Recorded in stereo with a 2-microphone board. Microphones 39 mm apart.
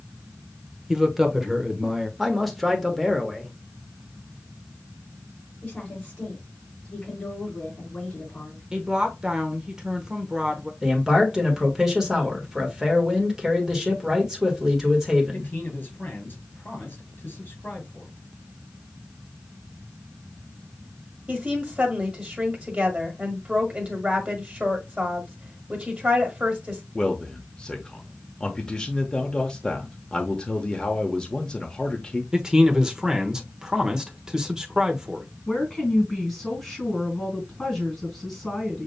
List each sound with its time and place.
0.9 s a man speaking: 10° right (ahead or behind), 0.9 m
2.2 s a man speaking: 5° left (ahead or behind), 0.9 m
5.6 s a woman speaking: 30° left (ahead or behind), 4 m
8.7 s a woman speaking: 20° right (ahead or behind), 0.8 m
10.8 s a man speaking: 10° right (ahead or behind), 1.5 m
15.3 s a man speaking: 55° left (ahead or behind), 3.5 m
21.3 s a woman speaking: 25° right (ahead or behind), 1.3 m
26.9 s a man speaking: 20° left (ahead or behind), 0.8 m
32.3 s a man speaking: 15° right (ahead or behind), 0.9 m
35.5 s a woman speaking: 10° left (ahead or behind), 2.5 m